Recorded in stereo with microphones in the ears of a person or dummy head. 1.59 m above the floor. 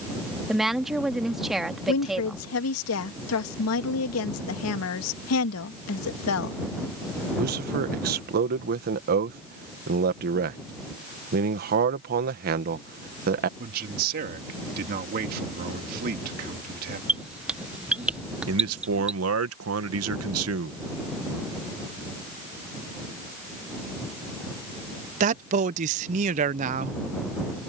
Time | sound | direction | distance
0.5 | a woman speaking | 5° right (ahead or behind) | ?
1.9 | a woman speaking | 75° left (ahead or behind) | ?
7.4 | a man speaking | 50° right (ahead or behind) | ?
13.6 | a man speaking | 55° right (ahead or behind) | ?
17.1 | a squeak | 5° right (ahead or behind) | ?
18.5 | a man speaking | 85° right | ?
25.2 | a man speaking | 40° right (ahead or behind) | ?